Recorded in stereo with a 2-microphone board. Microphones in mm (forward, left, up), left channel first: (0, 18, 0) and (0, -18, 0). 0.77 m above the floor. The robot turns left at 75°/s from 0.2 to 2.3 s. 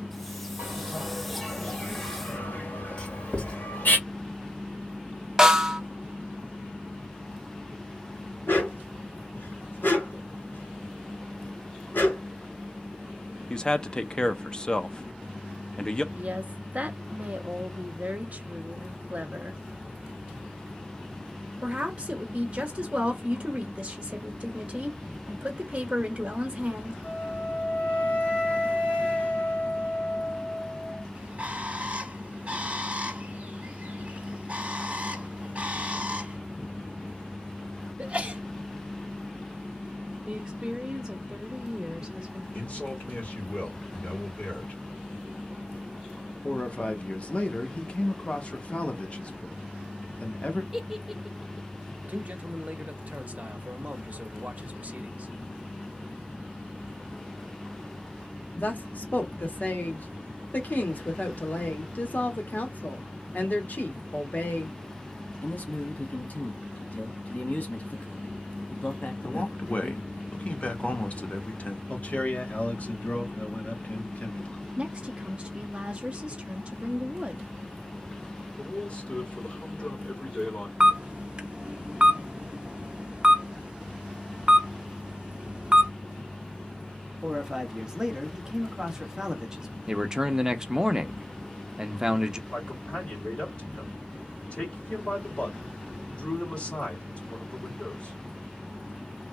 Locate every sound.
0.6 s a bell: 65° right (ahead or behind), 2.0 m; by 4.0 s 60° left (ahead or behind), 2.0 m
3.0 s writing: 30° left (ahead or behind), 2.5 m
5.4 s a snare drum: 15° right (ahead or behind), 0.6 m
8.5 s a dog barking: 80° left, 1.9 m
13.5 s a man speaking: 25° left (ahead or behind), 0.6 m
16.1 s a woman speaking: 40° right (ahead or behind), 0.6 m
21.6 s a woman speaking: 30° right (ahead or behind), 1.2 m
27.0 s a flute: 35° left (ahead or behind), 2.5 m
31.1 s a bird: 40° right (ahead or behind), 1.4 m
38.0 s a sneeze: 40° right (ahead or behind), 1.0 m
40.2 s a woman speaking: 20° right (ahead or behind), 0.6 m
42.5 s a man speaking: 40° left (ahead or behind), 2.5 m
46.4 s a man speaking: 40° left (ahead or behind), 0.8 m
50.7 s a giggle: 10° right (ahead or behind), 0.5 m
52.0 s a man speaking: 45° right (ahead or behind), 0.8 m
58.5 s a woman speaking: 55° left (ahead or behind), 1.2 m
65.4 s a man speaking: 50° left (ahead or behind), 1.2 m
69.2 s a man speaking: 40° left (ahead or behind), 1.0 m
71.9 s a man speaking: 45° left (ahead or behind), 1.2 m
74.8 s a woman speaking: 30° right (ahead or behind), 0.6 m
78.6 s a man speaking: 35° left (ahead or behind), 2.5 m
80.8 s a camera shutter: 25° right (ahead or behind), 0.7 m
87.2 s a man speaking: 15° right (ahead or behind), 1.0 m
89.9 s a man speaking: 20° right (ahead or behind), 0.5 m
92.5 s a man speaking: 30° left (ahead or behind), 2.5 m